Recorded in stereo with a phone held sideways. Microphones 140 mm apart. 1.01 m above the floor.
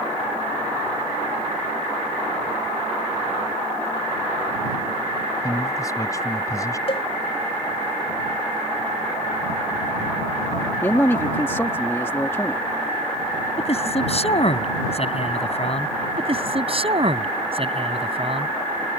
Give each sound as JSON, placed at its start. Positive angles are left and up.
{"t": 5.4, "sound": "a man speaking", "side_deg": 25}
{"t": 6.9, "sound": "a cowbell", "side_deg": 45}
{"t": 10.8, "sound": "a man speaking", "side_deg": 15}
{"t": 13.6, "sound": "a man speaking", "side_deg": 45}
{"t": 16.2, "sound": "a man speaking", "side_deg": -45}